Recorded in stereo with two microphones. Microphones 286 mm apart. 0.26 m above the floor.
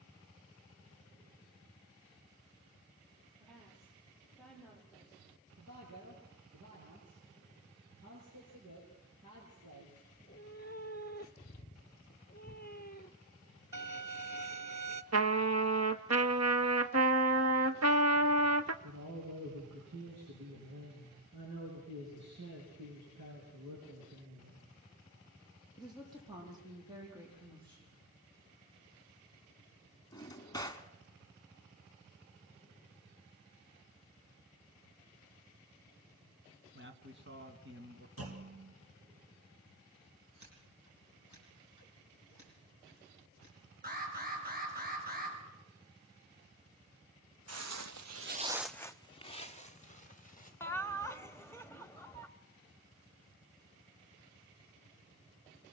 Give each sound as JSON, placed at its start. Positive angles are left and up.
{"t": 3.4, "sound": "a woman speaking", "side_deg": 0, "distance_m": 8.0}
{"t": 5.6, "sound": "a man speaking", "side_deg": -70, "distance_m": 7.5}
{"t": 10.1, "sound": "a cat meowing", "side_deg": 30, "distance_m": 1.5}
{"t": 13.7, "sound": "a violin", "side_deg": -80, "distance_m": 0.9}
{"t": 15.1, "sound": "a trumpet", "side_deg": -65, "distance_m": 0.9}
{"t": 18.8, "sound": "a man speaking", "side_deg": -70, "distance_m": 8.0}
{"t": 25.8, "sound": "a woman speaking", "side_deg": -15, "distance_m": 8.5}
{"t": 30.1, "sound": "a drawer", "side_deg": 15, "distance_m": 1.4}
{"t": 36.8, "sound": "a man speaking", "side_deg": -40, "distance_m": 2.5}
{"t": 38.2, "sound": "a clunk", "side_deg": -55, "distance_m": 3.5}
{"t": 40.4, "sound": "scissors", "side_deg": -85, "distance_m": 7.0}
{"t": 43.8, "sound": "an alarm", "side_deg": -30, "distance_m": 5.5}
{"t": 47.5, "sound": "footsteps", "side_deg": -60, "distance_m": 1.1}
{"t": 50.6, "sound": "laughter", "side_deg": 10, "distance_m": 0.9}